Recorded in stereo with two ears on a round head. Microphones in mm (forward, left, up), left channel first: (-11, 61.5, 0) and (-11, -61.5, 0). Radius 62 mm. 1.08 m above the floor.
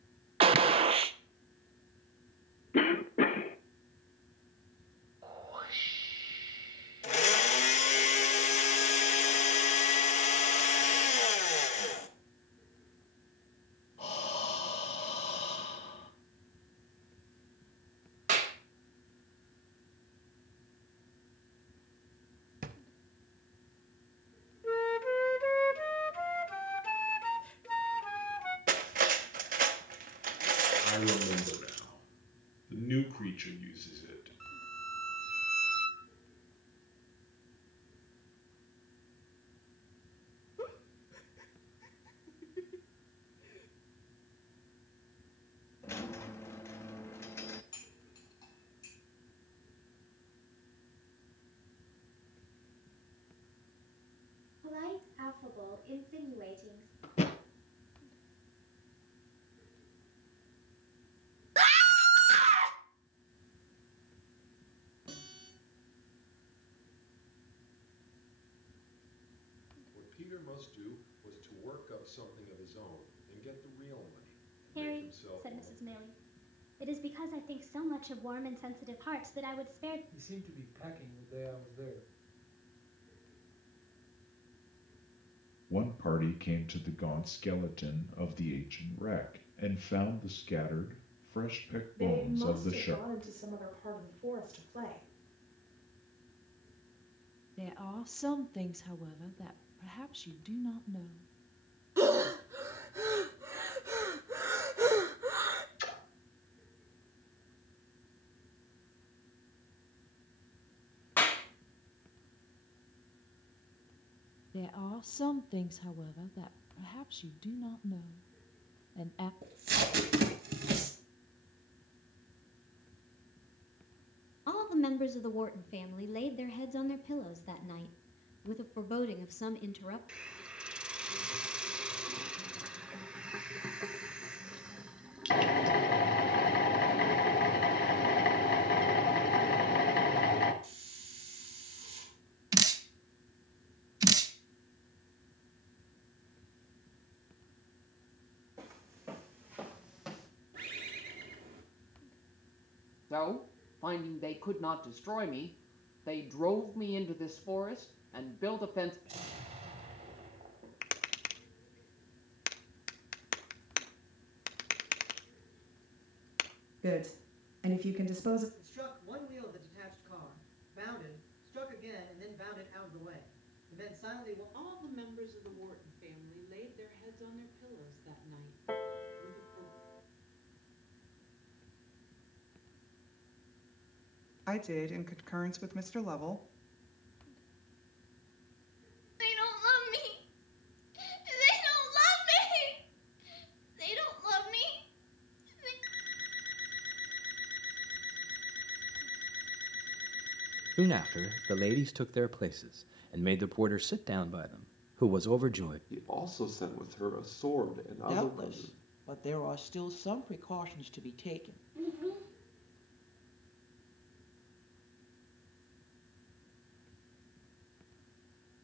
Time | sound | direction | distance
0.4 | a gunshot | 40° right (ahead or behind) | 0.5 m
2.7 | a cough | 55° left (ahead or behind) | 0.8 m
5.2 | a whoosh | 30° right (ahead or behind) | 1.4 m
7.0 | a blender | 55° left (ahead or behind) | 1.2 m
14.0 | breathing | 45° left (ahead or behind) | 2 m
18.3 | a clap | 50° right (ahead or behind) | 1.7 m
22.6 | a drawer | 60° right (ahead or behind) | 0.8 m
24.6 | a flute | 10° left (ahead or behind) | 1.0 m
28.7 | cutlery clinking | 70° right (ahead or behind) | 1.1 m
30.8 | a man speaking | 75° left (ahead or behind) | 6 m
34.4 | a violin | centre (ahead or behind) | 4.5 m
40.6 | a giggle | 25° left (ahead or behind) | 1.6 m
45.8 | a squeak | 20° left (ahead or behind) | 0.9 m
47.7 | cutlery clinking | 30° left (ahead or behind) | 6 m
54.6 | a woman speaking | 75° right (ahead or behind) | 8.5 m
57.0 | a thud | 50° left (ahead or behind) | 1.8 m
61.6 | a scream | 45° right (ahead or behind) | 1.0 m
65.1 | a guitar | 40° right (ahead or behind) | 6 m
69.9 | a man speaking | 50° left (ahead or behind) | 5 m
74.8 | a woman speaking | 20° right (ahead or behind) | 1.9 m
80.1 | a man speaking | 20° right (ahead or behind) | 5 m
85.7 | a man speaking | 80° left | 1.5 m
92.0 | a woman speaking | 60° right (ahead or behind) | 4 m
97.6 | a woman speaking | centre (ahead or behind) | 1.6 m
102.0 | breathing | 20° right (ahead or behind) | 0.9 m
105.8 | a splash | 80° left | 3.5 m
111.2 | a clap | 15° left (ahead or behind) | 1.8 m
114.5 | a woman speaking | 35° left (ahead or behind) | 0.8 m
119.4 | tape being pulled | 75° right (ahead or behind) | 2.5 m
124.5 | a woman speaking | 45° left (ahead or behind) | 1.6 m
130.1 | a hiss | 10° right (ahead or behind) | 1.0 m
135.3 | a drill | 80° left | 1.6 m
140.6 | a hiss | 50° right (ahead or behind) | 4 m
142.5 | dripping | 25° right (ahead or behind) | 0.7 m
148.6 | footsteps | 25° right (ahead or behind) | 4 m
150.5 | a bird | 60° right (ahead or behind) | 2.5 m
153.1 | a woman speaking | 20° left (ahead or behind) | 1.2 m
159.1 | an explosion | 50° right (ahead or behind) | 4 m
160.8 | tapping | 60° left (ahead or behind) | 0.7 m
166.8 | a woman speaking | 85° right | 1.6 m
168.6 | a man speaking | 85° right | 9 m
174.5 | a woman speaking | 75° right (ahead or behind) | 3 m
178.7 | a piano | 15° left (ahead or behind) | 1.0 m
184.5 | a woman speaking | 5° left (ahead or behind) | 1.7 m
189.2 | crying | 60° left (ahead or behind) | 1.4 m
195.8 | an alarm clock | 75° left (ahead or behind) | 4 m
200.8 | a man speaking | 30° right (ahead or behind) | 0.5 m
205.9 | a man speaking | 30° left (ahead or behind) | 2 m
208.1 | a woman speaking | 45° left (ahead or behind) | 1.1 m
211.8 | a child speaking | 15° right (ahead or behind) | 2.5 m